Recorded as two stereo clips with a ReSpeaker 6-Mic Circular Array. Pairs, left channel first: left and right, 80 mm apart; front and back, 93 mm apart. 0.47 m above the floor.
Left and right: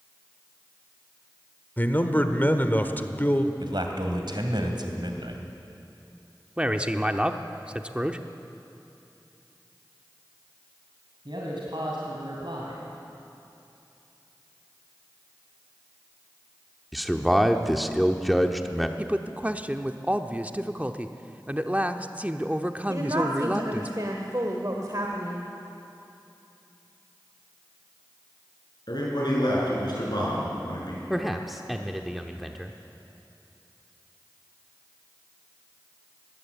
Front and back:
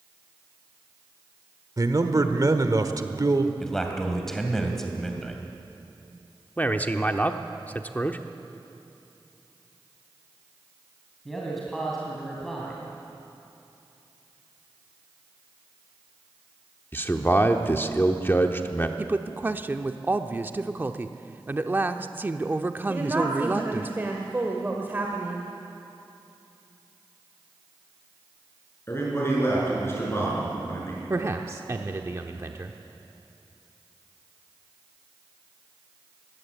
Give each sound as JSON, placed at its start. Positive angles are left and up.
{"t": 1.8, "sound": "a man speaking", "azimuth_deg": 150, "distance_m": 1.2}
{"t": 3.6, "sound": "a man speaking", "azimuth_deg": -85, "distance_m": 2.5}
{"t": 6.6, "sound": "a man speaking", "azimuth_deg": -35, "distance_m": 0.8}
{"t": 11.2, "sound": "a man speaking", "azimuth_deg": -85, "distance_m": 3.0}
{"t": 16.9, "sound": "a man speaking", "azimuth_deg": 0, "distance_m": 1.0}
{"t": 19.0, "sound": "a woman speaking", "azimuth_deg": -140, "distance_m": 0.7}
{"t": 22.9, "sound": "a woman speaking", "azimuth_deg": -115, "distance_m": 1.6}
{"t": 28.9, "sound": "a man speaking", "azimuth_deg": 65, "distance_m": 7.0}
{"t": 31.1, "sound": "a man speaking", "azimuth_deg": -175, "distance_m": 0.8}